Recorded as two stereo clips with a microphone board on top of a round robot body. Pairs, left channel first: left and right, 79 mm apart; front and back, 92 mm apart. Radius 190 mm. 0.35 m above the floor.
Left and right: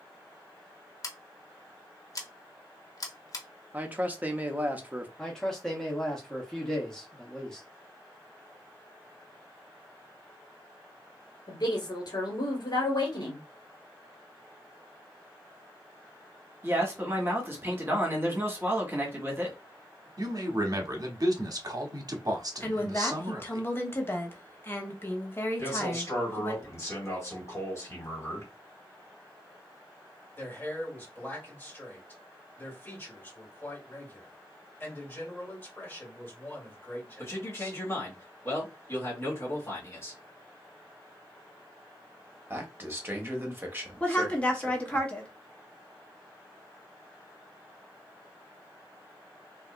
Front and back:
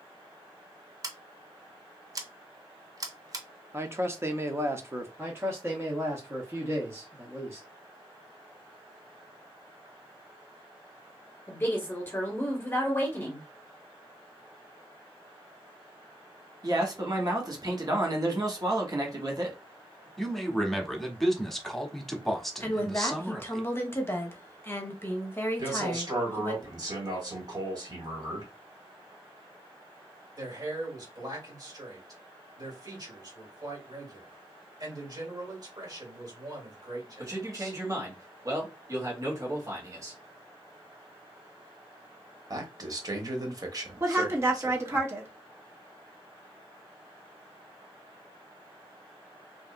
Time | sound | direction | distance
1.0 | scissors | 130° left | 0.7 m
3.7 | a man speaking | 140° right | 0.9 m
5.2 | a man speaking | 165° left | 1.3 m
11.5 | a woman speaking | 60° left | 1.5 m
16.6 | a man speaking | 145° right | 1.7 m
20.2 | a man speaking | 85° right | 1.1 m
22.6 | a woman speaking | 50° left | 1.2 m
25.6 | a man speaking | 145° left | 2 m
30.4 | a man speaking | 150° left | 2.5 m
37.2 | a man speaking | 140° left | 2.0 m
42.5 | a man speaking | 145° right | 1.3 m
44.0 | a woman speaking | 150° left | 1.4 m